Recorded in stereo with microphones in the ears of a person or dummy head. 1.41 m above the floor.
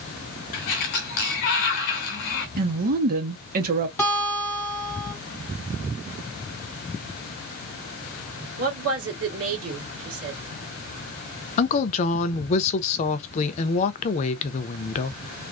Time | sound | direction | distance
0.5 | a sliding door | 50° left (ahead or behind) | 1.2 m
2.6 | a woman speaking | 50° right (ahead or behind) | 1.0 m
4.0 | a guitar | 10° left (ahead or behind) | 1.7 m
8.6 | a woman speaking | 80° right | 2.0 m
11.6 | a woman speaking | 35° left (ahead or behind) | 0.5 m